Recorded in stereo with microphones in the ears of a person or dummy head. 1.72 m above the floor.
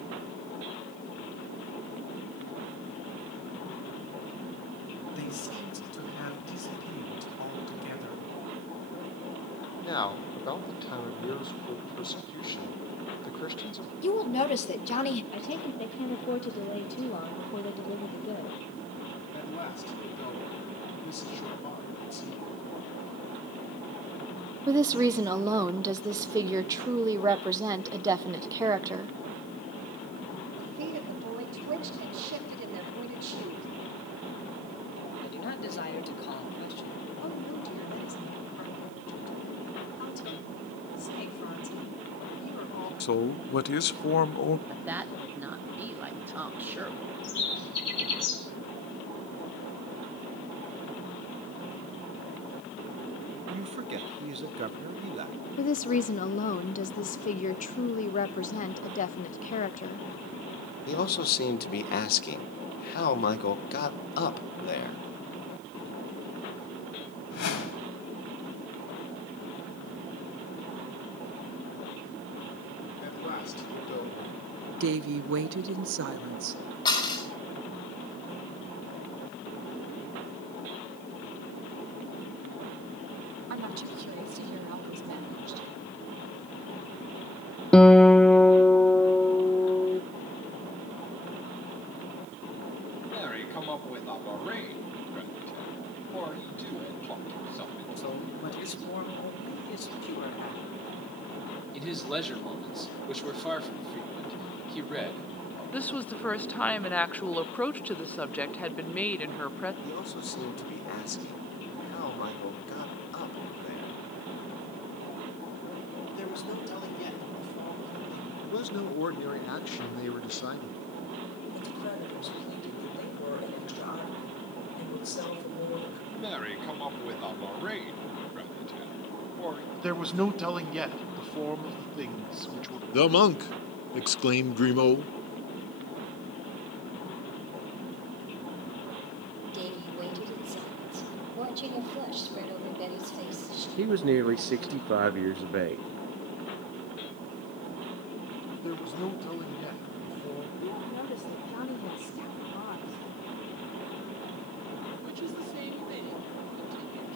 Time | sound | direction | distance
5.1 | a man speaking | 85° left | 9.5 m
9.8 | a man speaking | 25° left (ahead or behind) | 1.7 m
14.0 | a woman speaking | 40° left (ahead or behind) | 1.8 m
15.3 | a woman speaking | 40° left (ahead or behind) | 2.5 m
19.3 | a man speaking | 35° left (ahead or behind) | 3.5 m
24.7 | a woman speaking | 15° right (ahead or behind) | 0.9 m
30.6 | a woman speaking | 60° right (ahead or behind) | 4.5 m
35.2 | a man speaking | 60° left (ahead or behind) | 2.5 m
37.2 | a woman speaking | 85° left | 4.5 m
43.0 | a man speaking | 55° left (ahead or behind) | 0.7 m
44.7 | a woman speaking | 10° right (ahead or behind) | 0.6 m
47.2 | a bird | 60° left (ahead or behind) | 4.5 m
53.5 | a man speaking | 35° right (ahead or behind) | 1.1 m
55.6 | a woman speaking | 40° left (ahead or behind) | 0.7 m
60.9 | a man speaking | 55° left (ahead or behind) | 1.7 m
67.3 | a whoosh | 60° left (ahead or behind) | 4 m
73.0 | a man speaking | 55° left (ahead or behind) | 6.5 m
74.8 | a woman speaking | 65° right (ahead or behind) | 1.2 m
76.8 | dishes clattering | 25° left (ahead or behind) | 7 m
83.5 | a woman speaking | 85° right | 3.5 m
87.7 | a guitar | 5° left (ahead or behind) | 0.5 m
93.0 | a man speaking | 10° left (ahead or behind) | 3 m
98.0 | a man speaking | 55° left (ahead or behind) | 3.5 m
101.7 | a man speaking | 5° left (ahead or behind) | 3.5 m
105.7 | a woman speaking | 10° left (ahead or behind) | 0.6 m
109.8 | a man speaking | 55° left (ahead or behind) | 3 m
116.1 | a man speaking | 55° left (ahead or behind) | 5.5 m
118.4 | a man speaking | 70° left (ahead or behind) | 1.0 m
121.5 | a woman speaking | 70° left (ahead or behind) | 7.5 m
126.1 | a man speaking | 5° left (ahead or behind) | 1.5 m
129.8 | a man speaking | 5° right (ahead or behind) | 1.7 m
132.9 | a man speaking | 80° left | 0.6 m
139.5 | a woman speaking | 40° right (ahead or behind) | 6.5 m
143.8 | a man speaking | 45° right (ahead or behind) | 0.5 m
148.6 | a man speaking | 25° left (ahead or behind) | 2 m
150.6 | a woman speaking | 50° left (ahead or behind) | 1.0 m
155.0 | a woman speaking | 70° right (ahead or behind) | 3.5 m